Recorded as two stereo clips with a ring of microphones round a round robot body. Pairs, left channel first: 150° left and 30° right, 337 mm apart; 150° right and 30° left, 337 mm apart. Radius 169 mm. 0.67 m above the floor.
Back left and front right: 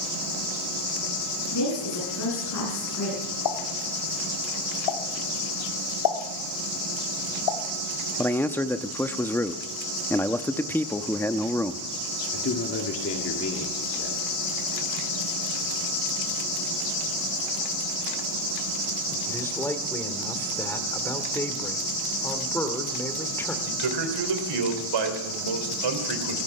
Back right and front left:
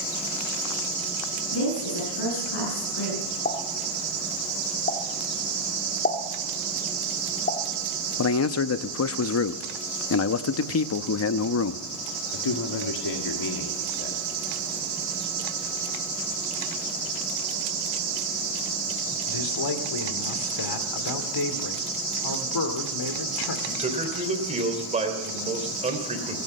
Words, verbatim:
This is a first-class script. But I answered that the push was rude, and I left it to people who had no room. I do not understand your meaning, Lieutenant. It is likely enough that, about daybreak, our bird may return. Took her through the field by the most unfrequent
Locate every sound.
1.5 s a woman speaking: 165° right, 7 m
3.5 s a pop: 145° left, 1.8 m
8.2 s a man speaking: 130° right, 0.7 m
12.3 s a man speaking: 160° right, 1.8 m
19.3 s a man speaking: 125° right, 1.9 m
23.7 s a man speaking: 40° right, 3 m